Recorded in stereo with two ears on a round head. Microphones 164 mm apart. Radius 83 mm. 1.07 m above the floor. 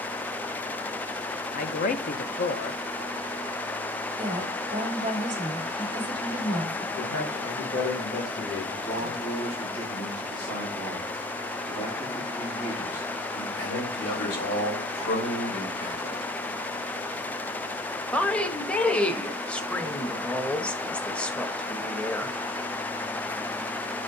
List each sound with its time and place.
1.6 s a man speaking: 50° left (ahead or behind), 0.6 m
4.2 s a woman speaking: 25° right (ahead or behind), 1.8 m
6.9 s a man speaking: 55° left (ahead or behind), 3.5 m
8.8 s a man speaking: 35° left (ahead or behind), 2.5 m
13.6 s a man speaking: 70° left (ahead or behind), 5.5 m
18.1 s a woman speaking: 5° left (ahead or behind), 0.9 m